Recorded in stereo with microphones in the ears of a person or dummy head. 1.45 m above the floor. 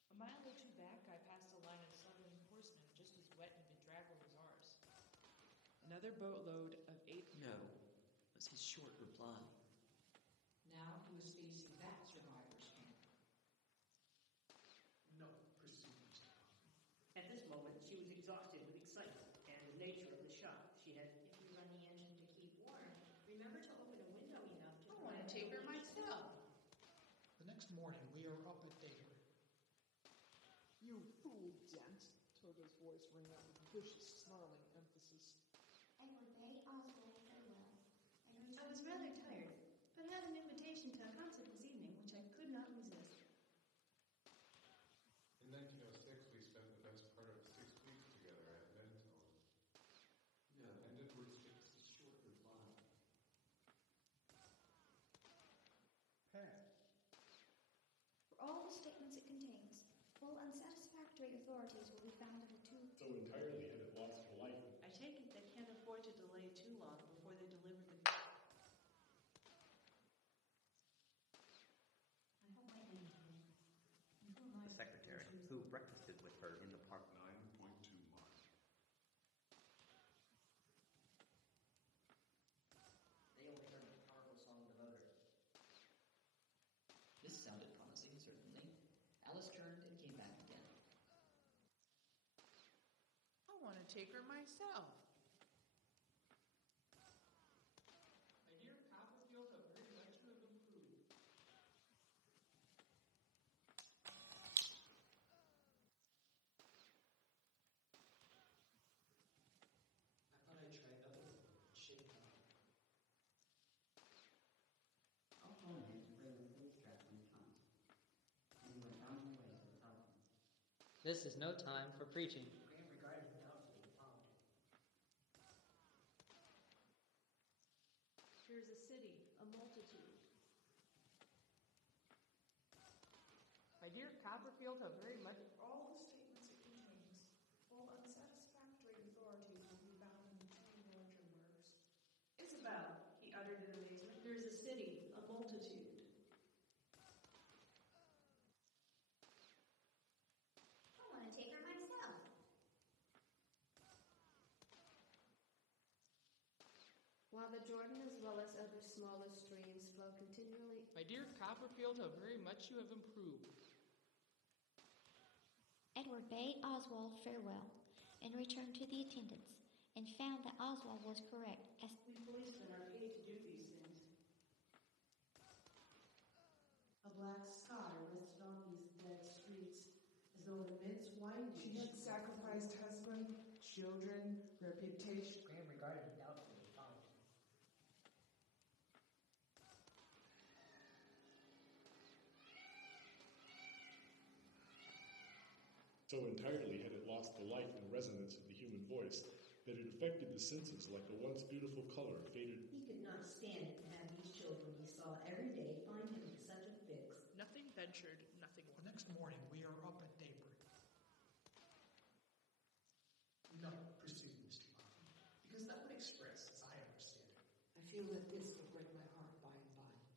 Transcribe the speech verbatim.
A mile or two back, I passed a line of Southern horsemen just as wet and bedraggled as ours. Another boatload of eight... No, was his short reply. Now he was facing that survivor's camp. No, proceed. At this moment, she was exhausted with excitement and the nature of the shock she had. If you run the engine to keep warm, remember to open a window enough to... I want to take her myself. The next morning, we are up at daybreak. You fool, gents, Toga's voice rang out with vicious, snarling emphasis. I will obey Oswald very well. I was rather tired, but had an invitation to a concert this evening, which I could not resist. In nineteen oh six, we spent the best part of six weeks together at Mentone. Yeah, and Edward's just a short reply. Pat. For all the statements it contains, full unsatisfactory authorities will be found in the two... So entirely had it lost her life. I take it they can't afford to delay too long before they deliver the... I hope my name is... The secretary, who breakfasted with her in the park. nine point two miles. They only heard the powerful song of the motor. This sounded promising, certainly. Alice turned and came back again. I want to take her myself. My dear Copperfield, I've very much you have improved. I thought I'd try another shake on. I'll phone him to bring the police trap when he comes. And he went down the way to the telephone. This is no time for preaching. Graham regarded him doubtfully and followed him. Here's a city, a multitude. My dear Copperfield, how very much all the statements it contains, all unsatisfactory authorities will be found in the two larger works. Isabel, he uttered in amazement. There is a city, a multitude. I want to take her myself. While the Jordan as well as other smaller streams flow continually... My dear Copperfield, how very much you have improved. Edward bade Oswald farewell and returned to the attendants, and found that Oswald was correct. As we policemen are paid to do these things. A black sky rested on these dead streets, as though the midst winding. She had sacrificed husband, children, reputation. Graham regarded him doubtfully and followed him. So entirely had it lost the life and resonance of the human voice that it affected the senses like a once beautiful color faded. He could not stand it to have these children he saw every day find him in such a fix. Nothing ventured, nothing more. The next morning we are up at daybreak. No, proceed, Mister Martin, because that would express, as I understand it. I feel that this will break my heart by and by.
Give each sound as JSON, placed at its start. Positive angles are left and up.
{"t": 0.1, "sound": "a woman speaking", "side_deg": 35, "distance_m": 1.4}
{"t": 5.8, "sound": "a woman speaking", "side_deg": -40, "distance_m": 0.6}
{"t": 7.3, "sound": "a woman speaking", "side_deg": 55, "distance_m": 1.0}
{"t": 10.6, "sound": "a woman speaking", "side_deg": -35, "distance_m": 3.0}
{"t": 15.0, "sound": "a man speaking", "side_deg": -75, "distance_m": 4.5}
{"t": 17.1, "sound": "a man speaking", "side_deg": -55, "distance_m": 1.7}
{"t": 21.2, "sound": "a woman speaking", "side_deg": -75, "distance_m": 4.5}
{"t": 24.9, "sound": "a woman speaking", "side_deg": 45, "distance_m": 2.0}
{"t": 27.4, "sound": "a man speaking", "side_deg": -35, "distance_m": 1.3}
{"t": 30.8, "sound": "a woman speaking", "side_deg": 15, "distance_m": 0.7}
{"t": 36.0, "sound": "a woman speaking", "side_deg": -25, "distance_m": 3.5}
{"t": 38.6, "sound": "a woman speaking", "side_deg": -50, "distance_m": 1.9}
{"t": 45.4, "sound": "a man speaking", "side_deg": -40, "distance_m": 4.5}
{"t": 50.5, "sound": "a woman speaking", "side_deg": -35, "distance_m": 3.5}
{"t": 56.3, "sound": "a man speaking", "side_deg": -45, "distance_m": 0.7}
{"t": 58.3, "sound": "a woman speaking", "side_deg": 45, "distance_m": 1.8}
{"t": 63.0, "sound": "a man speaking", "side_deg": 35, "distance_m": 2.5}
{"t": 64.8, "sound": "a woman speaking", "side_deg": -5, "distance_m": 2.0}
{"t": 68.0, "sound": "a clap", "side_deg": 45, "distance_m": 0.7}
{"t": 72.4, "sound": "a woman speaking", "side_deg": 70, "distance_m": 2.5}
{"t": 74.7, "sound": "a man speaking", "side_deg": 5, "distance_m": 1.0}
{"t": 77.1, "sound": "a man speaking", "side_deg": 55, "distance_m": 1.9}
{"t": 83.3, "sound": "a man speaking", "side_deg": 30, "distance_m": 2.5}
{"t": 87.2, "sound": "a man speaking", "side_deg": -55, "distance_m": 1.7}
{"t": 93.5, "sound": "a woman speaking", "side_deg": -65, "distance_m": 0.6}
{"t": 98.5, "sound": "a woman speaking", "side_deg": -80, "distance_m": 4.0}
{"t": 103.8, "sound": "a camera shutter", "side_deg": -25, "distance_m": 0.6}
{"t": 110.3, "sound": "a man speaking", "side_deg": -75, "distance_m": 5.0}
{"t": 115.4, "sound": "a man speaking", "side_deg": -85, "distance_m": 4.0}
{"t": 121.0, "sound": "a man speaking", "side_deg": 20, "distance_m": 0.8}
{"t": 122.7, "sound": "a man speaking", "side_deg": -80, "distance_m": 4.0}
{"t": 128.5, "sound": "a woman speaking", "side_deg": 50, "distance_m": 0.8}
{"t": 133.8, "sound": "a woman speaking", "side_deg": 15, "distance_m": 0.8}
{"t": 135.5, "sound": "a woman speaking", "side_deg": 60, "distance_m": 2.5}
{"t": 142.4, "sound": "a woman speaking", "side_deg": -55, "distance_m": 3.5}
{"t": 144.2, "sound": "a woman speaking", "side_deg": -45, "distance_m": 3.0}
{"t": 151.0, "sound": "a woman speaking", "side_deg": -85, "distance_m": 3.0}
{"t": 157.3, "sound": "a woman speaking", "side_deg": 45, "distance_m": 0.7}
{"t": 160.9, "sound": "a woman speaking", "side_deg": 60, "distance_m": 0.7}
{"t": 165.9, "sound": "a woman speaking", "side_deg": 30, "distance_m": 0.6}
{"t": 172.1, "sound": "a woman speaking", "side_deg": -45, "distance_m": 5.0}
{"t": 177.0, "sound": "a woman speaking", "side_deg": -85, "distance_m": 4.5}
{"t": 181.6, "sound": "a woman speaking", "side_deg": 70, "distance_m": 1.1}
{"t": 185.4, "sound": "a man speaking", "side_deg": -20, "distance_m": 1.8}
{"t": 190.2, "sound": "a bird", "side_deg": -70, "distance_m": 4.5}
{"t": 196.1, "sound": "a man speaking", "side_deg": -45, "distance_m": 1.0}
{"t": 202.7, "sound": "a woman speaking", "side_deg": -50, "distance_m": 2.5}
{"t": 207.3, "sound": "a woman speaking", "side_deg": 40, "distance_m": 0.6}
{"t": 208.8, "sound": "a man speaking", "side_deg": 70, "distance_m": 1.2}
{"t": 213.5, "sound": "a man speaking", "side_deg": -75, "distance_m": 4.0}
{"t": 217.8, "sound": "a woman speaking", "side_deg": -40, "distance_m": 3.5}